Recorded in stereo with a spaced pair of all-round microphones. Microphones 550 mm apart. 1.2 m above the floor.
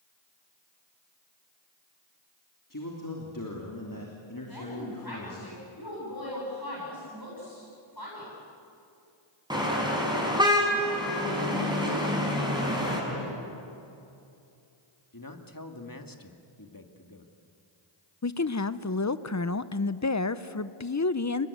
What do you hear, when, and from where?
2.7 s a man speaking: 35° left (ahead or behind), 3 m
4.4 s a woman speaking: 40° left (ahead or behind), 8.5 m
9.5 s a car horn: 10° right (ahead or behind), 5.5 m
15.1 s a man speaking: 35° left (ahead or behind), 2 m
18.2 s a woman speaking: 30° left (ahead or behind), 0.6 m